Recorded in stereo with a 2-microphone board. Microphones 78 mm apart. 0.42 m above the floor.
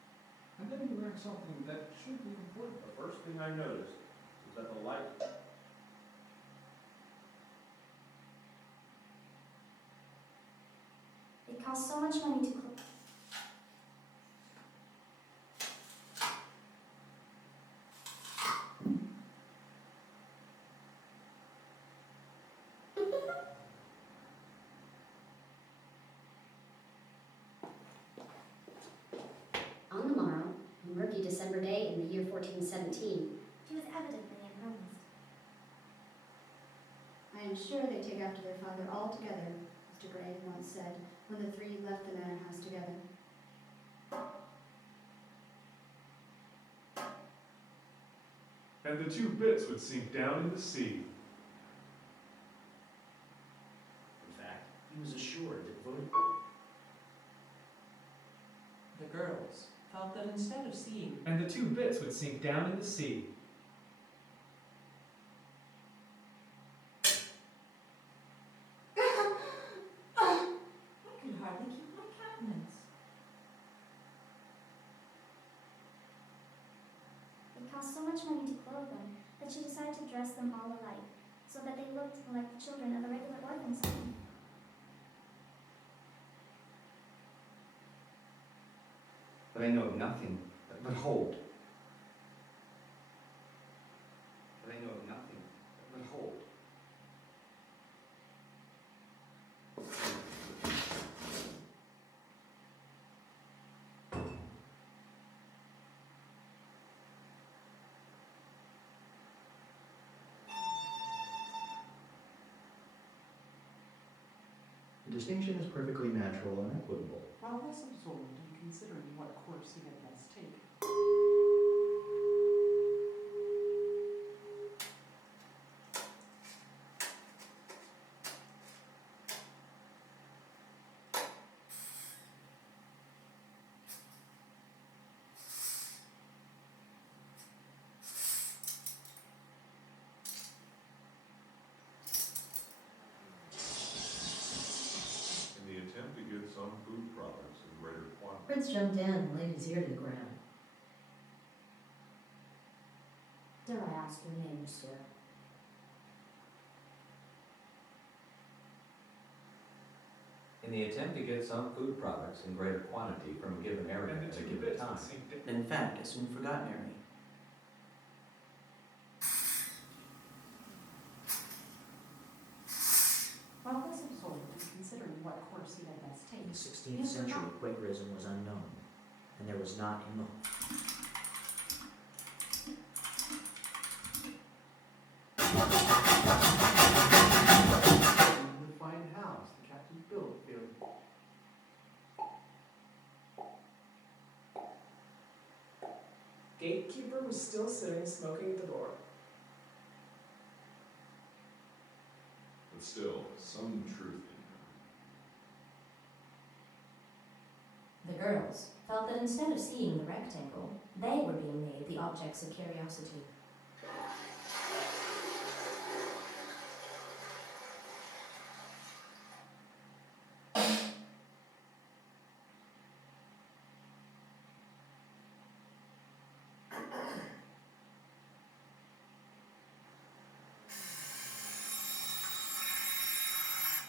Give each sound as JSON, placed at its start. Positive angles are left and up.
{"t": 0.6, "sound": "a man speaking", "side_deg": -40, "distance_m": 1.8}
{"t": 2.8, "sound": "a man speaking", "side_deg": 45, "distance_m": 1.5}
{"t": 5.2, "sound": "a cowbell", "side_deg": -40, "distance_m": 1.0}
{"t": 11.5, "sound": "a woman speaking", "side_deg": -30, "distance_m": 1.6}
{"t": 12.8, "sound": "chewing", "side_deg": -5, "distance_m": 1.5}
{"t": 18.8, "sound": "a thud", "side_deg": -60, "distance_m": 0.7}
{"t": 23.0, "sound": "laughter", "side_deg": 25, "distance_m": 1.7}
{"t": 27.6, "sound": "running footsteps", "side_deg": 55, "distance_m": 0.6}
{"t": 29.9, "sound": "a woman speaking", "side_deg": -10, "distance_m": 1.2}
{"t": 33.7, "sound": "a woman speaking", "side_deg": -5, "distance_m": 1.9}
{"t": 37.3, "sound": "a woman speaking", "side_deg": 20, "distance_m": 1.1}
{"t": 44.1, "sound": "a cupboard door", "side_deg": -35, "distance_m": 1.5}
{"t": 48.8, "sound": "a man speaking", "side_deg": -10, "distance_m": 0.9}
{"t": 54.2, "sound": "a man speaking", "side_deg": -20, "distance_m": 1.1}
{"t": 56.1, "sound": "a piano", "side_deg": 15, "distance_m": 1.6}
{"t": 58.9, "sound": "a woman speaking", "side_deg": 0, "distance_m": 1.1}
{"t": 61.2, "sound": "a man speaking", "side_deg": -20, "distance_m": 1.1}
{"t": 67.0, "sound": "a splash", "side_deg": 25, "distance_m": 1.5}
{"t": 69.0, "sound": "a gasp", "side_deg": 30, "distance_m": 1.1}
{"t": 71.0, "sound": "a woman speaking", "side_deg": 20, "distance_m": 1.0}
{"t": 77.5, "sound": "a woman speaking", "side_deg": -15, "distance_m": 0.9}
{"t": 83.8, "sound": "a thud", "side_deg": -65, "distance_m": 0.6}
{"t": 89.5, "sound": "a man speaking", "side_deg": -15, "distance_m": 1.0}
{"t": 94.6, "sound": "a man speaking", "side_deg": 20, "distance_m": 0.9}
{"t": 99.8, "sound": "scissors", "side_deg": -30, "distance_m": 0.6}
{"t": 104.1, "sound": "a cupboard door", "side_deg": 10, "distance_m": 1.6}
{"t": 110.5, "sound": "a violin", "side_deg": -65, "distance_m": 0.7}
{"t": 115.0, "sound": "a man speaking", "side_deg": -40, "distance_m": 1.1}
{"t": 117.4, "sound": "a woman speaking", "side_deg": 20, "distance_m": 0.7}
{"t": 120.8, "sound": "a clink", "side_deg": -5, "distance_m": 0.5}
{"t": 124.8, "sound": "breathing", "side_deg": -35, "distance_m": 0.5}
{"t": 131.7, "sound": "a hiss", "side_deg": -25, "distance_m": 1.4}
{"t": 138.6, "sound": "keys jangling", "side_deg": -30, "distance_m": 0.8}
{"t": 143.5, "sound": "a bird", "side_deg": -10, "distance_m": 1.9}
{"t": 145.5, "sound": "a man speaking", "side_deg": -20, "distance_m": 1.2}
{"t": 148.5, "sound": "a woman speaking", "side_deg": -35, "distance_m": 2.0}
{"t": 153.7, "sound": "a woman speaking", "side_deg": 30, "distance_m": 1.1}
{"t": 160.6, "sound": "a man speaking", "side_deg": 15, "distance_m": 1.6}
{"t": 164.1, "sound": "a man speaking", "side_deg": -10, "distance_m": 1.1}
{"t": 165.4, "sound": "a man speaking", "side_deg": -5, "distance_m": 0.8}
{"t": 169.2, "sound": "a hiss", "side_deg": 45, "distance_m": 1.7}
{"t": 173.6, "sound": "a woman speaking", "side_deg": -25, "distance_m": 1.9}
{"t": 176.4, "sound": "a man speaking", "side_deg": -10, "distance_m": 1.6}
{"t": 180.4, "sound": "typing on a keyboard", "side_deg": -50, "distance_m": 0.5}
{"t": 185.4, "sound": "sawing", "side_deg": 15, "distance_m": 0.7}
{"t": 188.3, "sound": "a man speaking", "side_deg": 15, "distance_m": 0.9}
{"t": 190.8, "sound": "a pop", "side_deg": -30, "distance_m": 0.8}
{"t": 196.6, "sound": "a woman speaking", "side_deg": -25, "distance_m": 1.0}
{"t": 202.7, "sound": "a man speaking", "side_deg": 25, "distance_m": 0.8}
{"t": 208.0, "sound": "a woman speaking", "side_deg": 40, "distance_m": 1.7}
{"t": 213.8, "sound": "a toilet flushing", "side_deg": 55, "distance_m": 1.0}
{"t": 220.6, "sound": "a snare drum", "side_deg": -25, "distance_m": 2.0}
{"t": 226.7, "sound": "throat clearing", "side_deg": 15, "distance_m": 1.4}
{"t": 230.7, "sound": "an alarm clock", "side_deg": -35, "distance_m": 1.9}